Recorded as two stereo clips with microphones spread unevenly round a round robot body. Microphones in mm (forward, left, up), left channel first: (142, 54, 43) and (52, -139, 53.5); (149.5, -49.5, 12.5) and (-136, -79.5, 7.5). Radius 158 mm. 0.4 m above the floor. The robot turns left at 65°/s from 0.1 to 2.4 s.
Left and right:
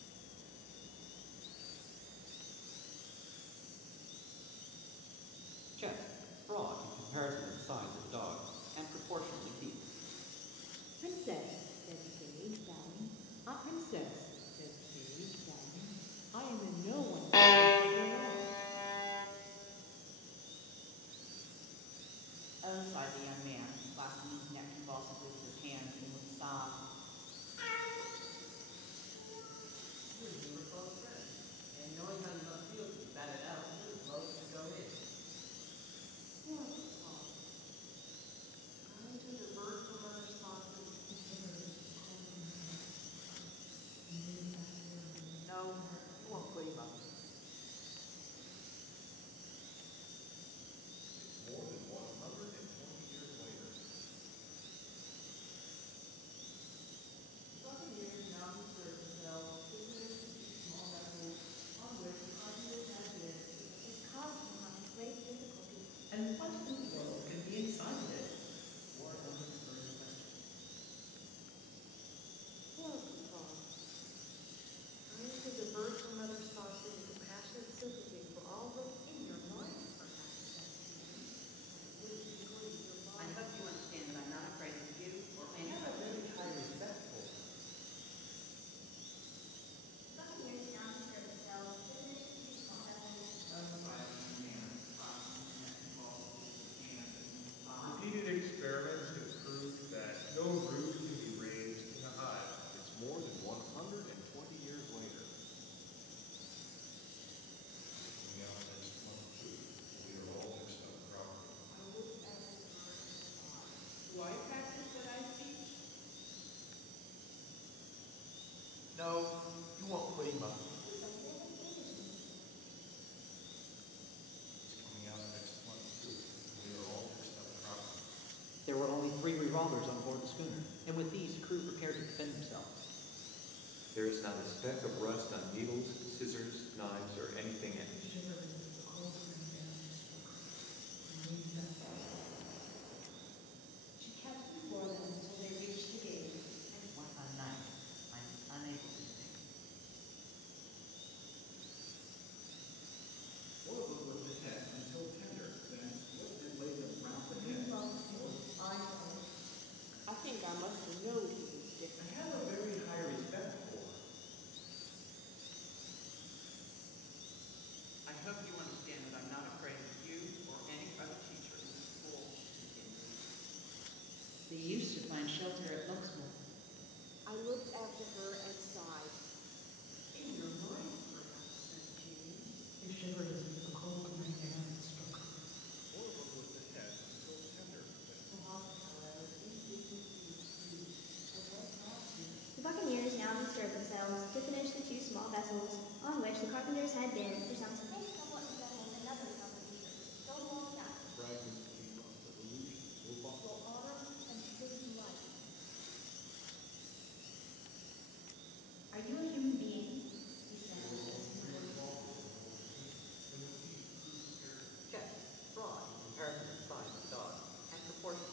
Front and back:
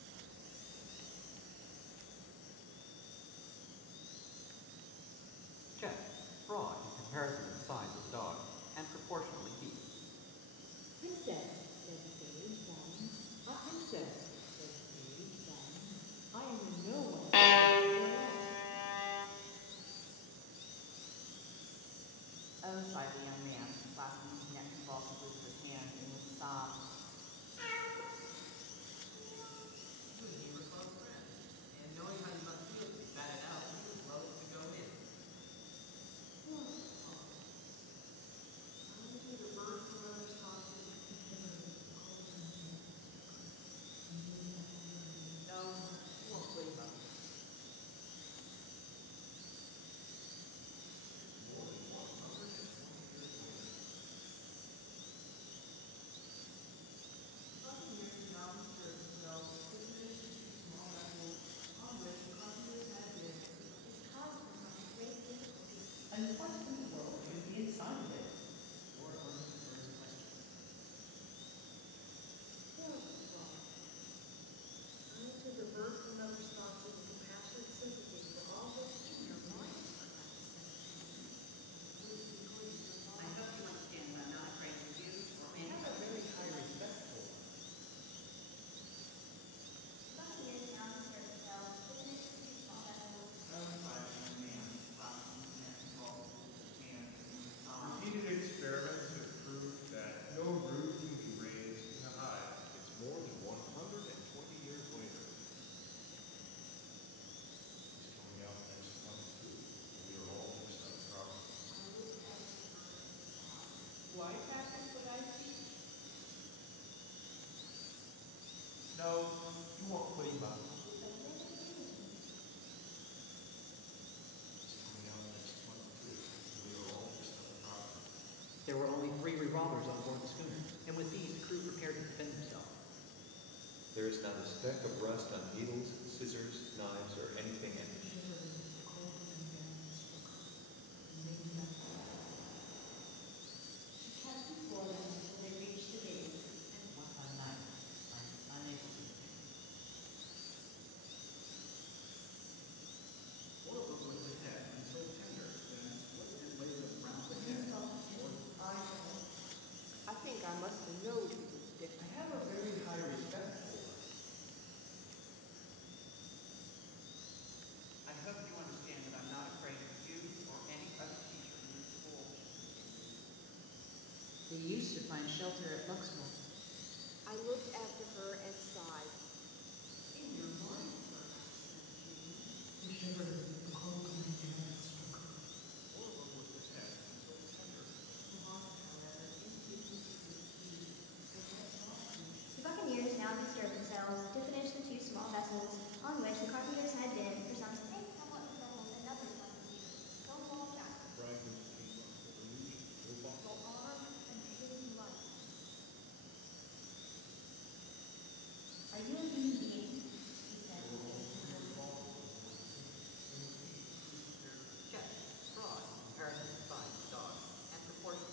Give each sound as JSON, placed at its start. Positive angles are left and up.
{"t": 5.8, "sound": "a man speaking", "azimuth_deg": -70, "distance_m": 1.0}
{"t": 11.0, "sound": "a woman speaking", "azimuth_deg": 160, "distance_m": 0.8}
{"t": 13.7, "sound": "a woman speaking", "azimuth_deg": 60, "distance_m": 0.9}
{"t": 17.3, "sound": "a violin", "azimuth_deg": -10, "distance_m": 0.7}
{"t": 22.6, "sound": "a woman speaking", "azimuth_deg": -115, "distance_m": 1.0}
{"t": 27.6, "sound": "a cat meowing", "azimuth_deg": 90, "distance_m": 1.4}
{"t": 30.1, "sound": "a man speaking", "azimuth_deg": 165, "distance_m": 1.5}
{"t": 36.5, "sound": "a woman speaking", "azimuth_deg": -35, "distance_m": 3.0}
{"t": 41.1, "sound": "a woman speaking", "azimuth_deg": 155, "distance_m": 3.0}
{"t": 45.5, "sound": "a man speaking", "azimuth_deg": 5, "distance_m": 1.2}
{"t": 51.2, "sound": "a man speaking", "azimuth_deg": 145, "distance_m": 2.0}
{"t": 57.5, "sound": "a woman speaking", "azimuth_deg": 165, "distance_m": 1.9}
{"t": 63.8, "sound": "a woman speaking", "azimuth_deg": 160, "distance_m": 1.4}
{"t": 66.1, "sound": "a woman speaking", "azimuth_deg": 110, "distance_m": 1.7}
{"t": 68.9, "sound": "a man speaking", "azimuth_deg": 15, "distance_m": 3.5}
{"t": 72.8, "sound": "a woman speaking", "azimuth_deg": 155, "distance_m": 1.0}
{"t": 79.1, "sound": "a woman speaking", "azimuth_deg": -5, "distance_m": 2.5}
{"t": 83.2, "sound": "a woman speaking", "azimuth_deg": 150, "distance_m": 2.0}
{"t": 85.5, "sound": "a man speaking", "azimuth_deg": -155, "distance_m": 0.8}
{"t": 90.1, "sound": "a woman speaking", "azimuth_deg": 105, "distance_m": 3.0}
{"t": 93.5, "sound": "a woman speaking", "azimuth_deg": 100, "distance_m": 3.0}
{"t": 97.8, "sound": "a man speaking", "azimuth_deg": 55, "distance_m": 1.9}
{"t": 102.7, "sound": "a man speaking", "azimuth_deg": 55, "distance_m": 1.0}
{"t": 108.0, "sound": "a man speaking", "azimuth_deg": 105, "distance_m": 2.5}
{"t": 111.7, "sound": "a woman speaking", "azimuth_deg": 5, "distance_m": 3.0}
{"t": 114.1, "sound": "a woman speaking", "azimuth_deg": 115, "distance_m": 1.6}
{"t": 119.0, "sound": "a man speaking", "azimuth_deg": -35, "distance_m": 1.8}
{"t": 120.8, "sound": "a woman speaking", "azimuth_deg": 65, "distance_m": 2.5}
{"t": 124.7, "sound": "a man speaking", "azimuth_deg": -15, "distance_m": 3.0}
{"t": 128.7, "sound": "a man speaking", "azimuth_deg": 30, "distance_m": 0.9}
{"t": 133.9, "sound": "a man speaking", "azimuth_deg": 135, "distance_m": 1.2}
{"t": 137.9, "sound": "a woman speaking", "azimuth_deg": 40, "distance_m": 3.0}
{"t": 141.8, "sound": "an explosion", "azimuth_deg": 150, "distance_m": 2.5}
{"t": 144.0, "sound": "a woman speaking", "azimuth_deg": 85, "distance_m": 4.0}
{"t": 146.9, "sound": "a man speaking", "azimuth_deg": -170, "distance_m": 1.4}
{"t": 153.6, "sound": "a man speaking", "azimuth_deg": 15, "distance_m": 3.5}
{"t": 157.3, "sound": "a woman speaking", "azimuth_deg": 50, "distance_m": 2.5}
{"t": 160.1, "sound": "a woman speaking", "azimuth_deg": -115, "distance_m": 0.8}
{"t": 162.0, "sound": "a man speaking", "azimuth_deg": 110, "distance_m": 2.0}
{"t": 168.1, "sound": "a woman speaking", "azimuth_deg": 60, "distance_m": 1.6}
{"t": 174.5, "sound": "a woman speaking", "azimuth_deg": -110, "distance_m": 1.0}
{"t": 177.3, "sound": "a woman speaking", "azimuth_deg": -80, "distance_m": 0.7}
{"t": 180.1, "sound": "a woman speaking", "azimuth_deg": 115, "distance_m": 2.0}
{"t": 182.8, "sound": "a woman speaking", "azimuth_deg": -5, "distance_m": 2.5}
{"t": 185.9, "sound": "a man speaking", "azimuth_deg": 35, "distance_m": 1.4}
{"t": 188.3, "sound": "a woman speaking", "azimuth_deg": 180, "distance_m": 1.3}
{"t": 192.6, "sound": "a woman speaking", "azimuth_deg": 20, "distance_m": 1.1}
{"t": 197.9, "sound": "a woman speaking", "azimuth_deg": -5, "distance_m": 3.0}
{"t": 201.0, "sound": "a man speaking", "azimuth_deg": 150, "distance_m": 0.9}
{"t": 203.4, "sound": "a woman speaking", "azimuth_deg": 20, "distance_m": 1.7}
{"t": 208.9, "sound": "a woman speaking", "azimuth_deg": 80, "distance_m": 2.0}
{"t": 210.7, "sound": "a man speaking", "azimuth_deg": 80, "distance_m": 2.0}
{"t": 214.9, "sound": "a man speaking", "azimuth_deg": -10, "distance_m": 1.9}